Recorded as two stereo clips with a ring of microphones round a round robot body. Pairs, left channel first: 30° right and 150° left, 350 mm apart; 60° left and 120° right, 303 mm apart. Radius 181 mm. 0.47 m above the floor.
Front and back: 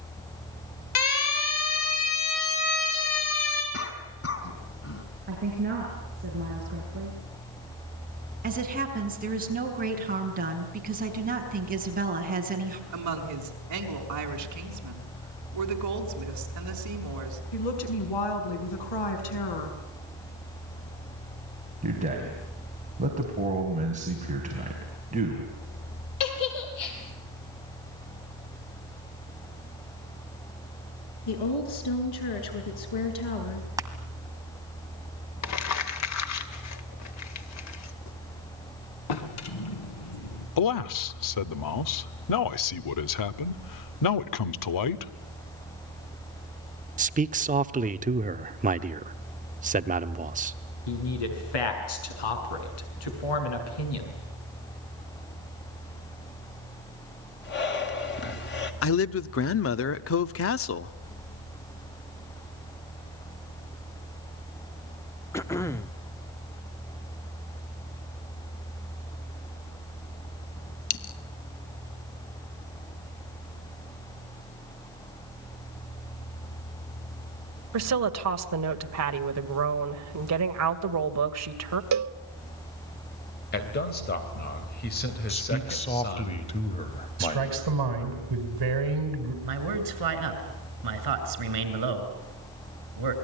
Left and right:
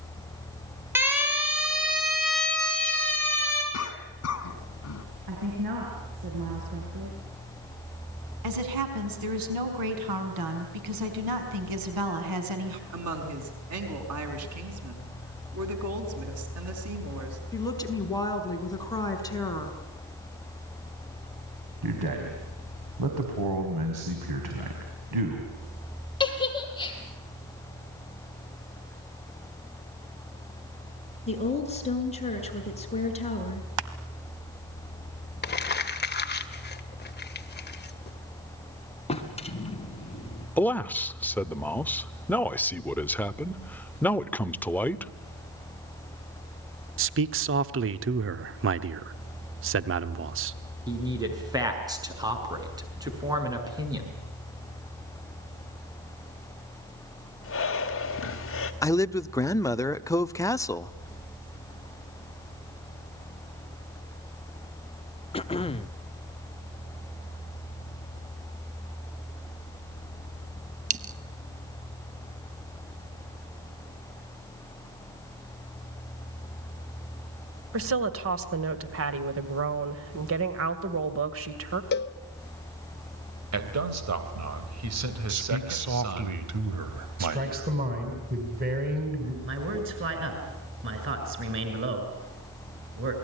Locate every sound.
0.9 s a siren: 35° right, 8 m; by 3.6 s 20° right, 7.5 m
3.7 s a cough: 20° left, 5 m
5.3 s a woman speaking: 145° right, 6.5 m
8.4 s a woman speaking: 145° right, 5.5 m
12.9 s a woman speaking: 170° right, 5.5 m
17.5 s a woman speaking: 20° right, 6.5 m
21.8 s a man speaking: 140° right, 4 m
26.2 s a giggle: 15° right, 5 m
31.3 s a woman speaking: 10° right, 7.5 m
33.8 s crushing: 130° right, 1.3 m
35.4 s crumpling: 5° left, 2.5 m
39.1 s a drawer: 10° right, 3 m
40.6 s a man speaking: 25° right, 1.2 m
47.0 s a man speaking: 150° right, 0.9 m
50.9 s a man speaking: 40° right, 6.5 m
57.4 s breathing: 25° left, 2.5 m
58.8 s a man speaking: 15° right, 0.9 m
65.3 s throat clearing: 35° left, 0.8 m
70.9 s a dropped coin: 65° right, 0.5 m
77.7 s a woman speaking: 170° right, 2 m
81.9 s a cowbell: 115° left, 1.0 m
83.5 s a man speaking: 90° right, 3.5 m
85.3 s a man speaking: 100° right, 2.5 m
87.2 s a man speaking: 175° left, 3.5 m
89.4 s a man speaking: 175° right, 5.5 m